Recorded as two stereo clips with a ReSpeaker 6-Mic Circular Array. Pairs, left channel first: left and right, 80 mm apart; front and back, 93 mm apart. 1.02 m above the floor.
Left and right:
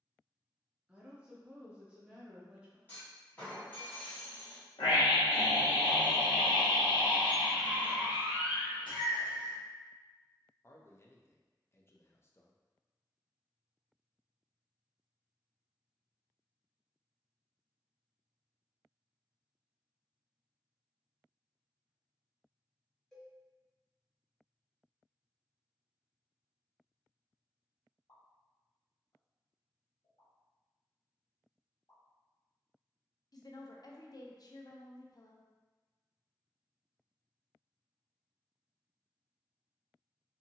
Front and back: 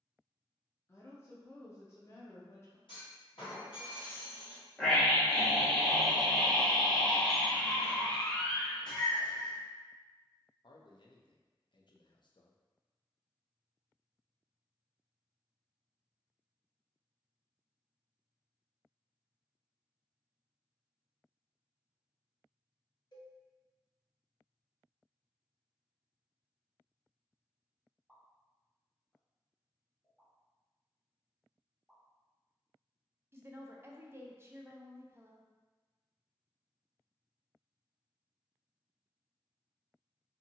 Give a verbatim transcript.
I don't suppose it's a matter of much Hardly anything, answered the house dog. He's been over every day to cheer my lonely pillow.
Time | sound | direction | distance
0.9 | a woman speaking | 25° right | 0.6 m
2.9 | a clunk | 20° left | 1.8 m
4.8 | a scream | 85° left | 1.3 m
10.6 | a man speaking | 30° left | 0.5 m
23.1 | a cowbell | 5° left | 1.3 m
28.1 | a pop | 80° left | 1.2 m
33.3 | a woman speaking | 120° left | 0.5 m